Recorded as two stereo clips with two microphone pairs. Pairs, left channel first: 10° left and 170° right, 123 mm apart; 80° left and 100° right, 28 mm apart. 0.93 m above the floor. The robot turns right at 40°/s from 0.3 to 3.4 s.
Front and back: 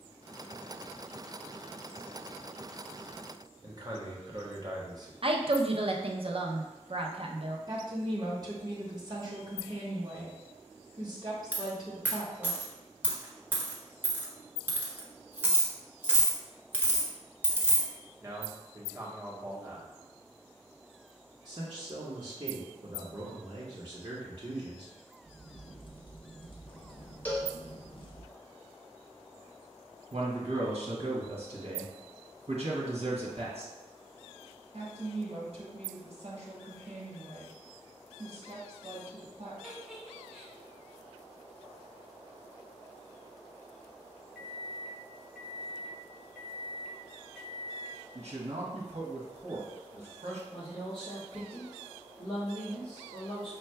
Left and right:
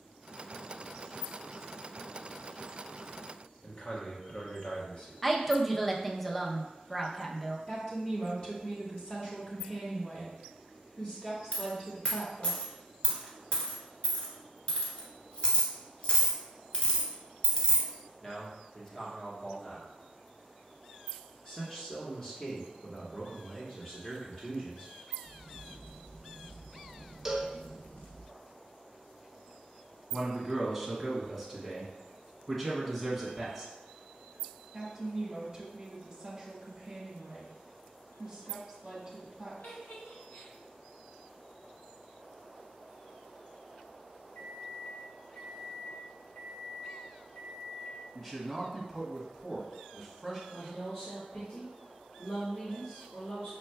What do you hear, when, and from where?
3.6 s a man speaking: 130° left, 1.0 m
5.2 s a woman speaking: 165° left, 0.6 m
7.7 s a woman speaking: 135° left, 1.1 m
11.5 s a dropped coin: 120° left, 1.2 m
18.2 s a man speaking: 140° left, 1.1 m
21.4 s a man speaking: 140° left, 0.9 m
25.2 s a crack: 55° left, 0.8 m
27.2 s a cowbell: 45° right, 0.6 m
30.1 s a man speaking: 170° left, 1.4 m
34.7 s a woman speaking: 175° right, 1.1 m
39.6 s a giggle: 100° left, 1.2 m
44.4 s a microwave: 95° left, 1.0 m
48.1 s a man speaking: 160° left, 1.3 m
50.5 s a woman speaking: 50° left, 1.6 m